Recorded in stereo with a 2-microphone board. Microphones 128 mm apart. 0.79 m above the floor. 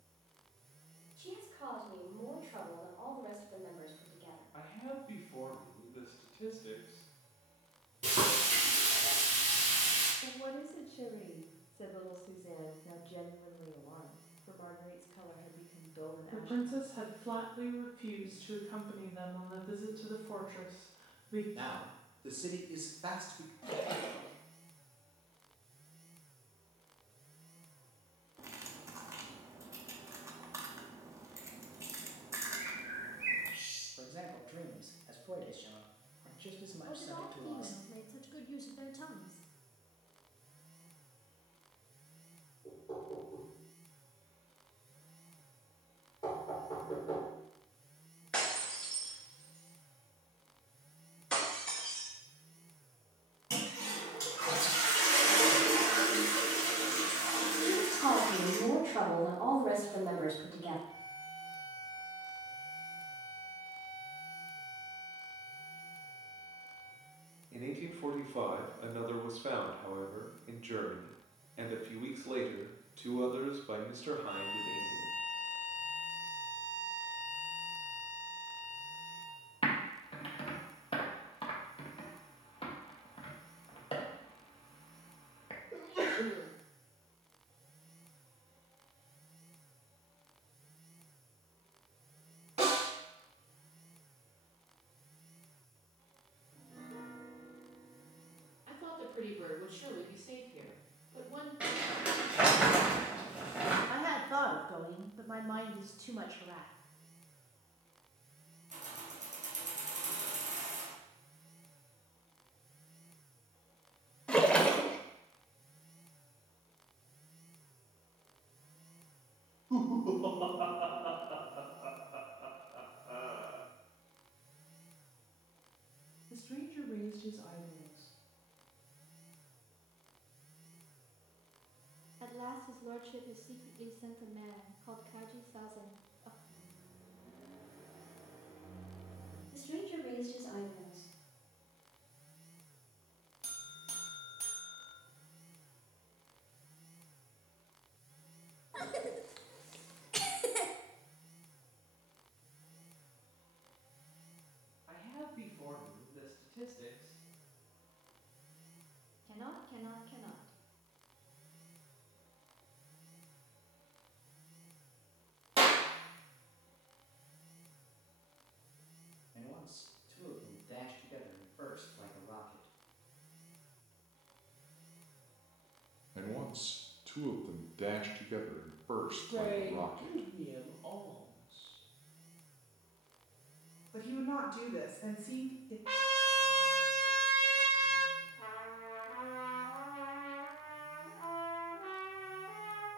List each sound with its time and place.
1.2 s a woman speaking: 35° right (ahead or behind), 2.5 m
4.5 s a man speaking: 50° left (ahead or behind), 1.1 m
8.0 s frying: 65° right (ahead or behind), 2 m
10.2 s a woman speaking: 55° left (ahead or behind), 0.8 m
16.3 s a woman speaking: 35° right (ahead or behind), 1.2 m
21.6 s a man speaking: 45° right (ahead or behind), 1.1 m
23.6 s a splash: 40° left (ahead or behind), 0.7 m
28.4 s cutlery clinking: 20° right (ahead or behind), 0.6 m
32.5 s a bird: 15° right (ahead or behind), 2 m
34.0 s a man speaking: 35° right (ahead or behind), 0.9 m
36.9 s a woman speaking: 30° left (ahead or behind), 0.6 m
42.6 s knocking: 35° left (ahead or behind), 1.3 m
48.3 s breaking glass: 5° left (ahead or behind), 1.8 m
53.5 s a toilet flushing: 25° left (ahead or behind), 1.5 m
57.6 s a woman speaking: 20° right (ahead or behind), 2 m
60.9 s a violin: 30° left (ahead or behind), 0.8 m
67.5 s a man speaking: 65° right (ahead or behind), 0.9 m
74.3 s a violin: 55° right (ahead or behind), 2.5 m
79.6 s typing on a keyboard: 45° left (ahead or behind), 0.9 m
85.7 s a sneeze: centre (ahead or behind), 2.5 m
92.6 s a snare drum: 60° right (ahead or behind), 2.5 m
96.5 s a piano: 35° right (ahead or behind), 1.2 m
98.7 s a woman speaking: 75° right (ahead or behind), 1.8 m
101.6 s crumpling: 10° right (ahead or behind), 1.5 m
103.9 s a woman speaking: 25° right (ahead or behind), 0.7 m
108.7 s keys jangling: 70° right (ahead or behind), 0.8 m
114.3 s a splash: 10° left (ahead or behind), 0.5 m
119.7 s laughter: 50° right (ahead or behind), 2 m
126.3 s a woman speaking: 15° left (ahead or behind), 1.1 m
132.2 s a woman speaking: 50° right (ahead or behind), 0.7 m
136.5 s a microwave: 15° right (ahead or behind), 1.6 m
139.5 s a woman speaking: 50° left (ahead or behind), 1.6 m
143.4 s a buzzer: 60° left (ahead or behind), 0.9 m
148.7 s a cough: 5° left (ahead or behind), 0.5 m
154.9 s a man speaking: 40° right (ahead or behind), 1.4 m
159.2 s a woman speaking: 30° right (ahead or behind), 0.9 m
165.6 s a clap: 50° right (ahead or behind), 1.2 m
169.3 s a man speaking: 45° left (ahead or behind), 1.5 m
176.2 s a man speaking: 50° right (ahead or behind), 0.6 m
179.3 s a man speaking: 55° right (ahead or behind), 1.6 m
183.9 s a woman speaking: 40° left (ahead or behind), 1.6 m
185.8 s a trumpet: 50° right (ahead or behind), 0.9 m
188.4 s a trumpet: 45° left (ahead or behind), 0.9 m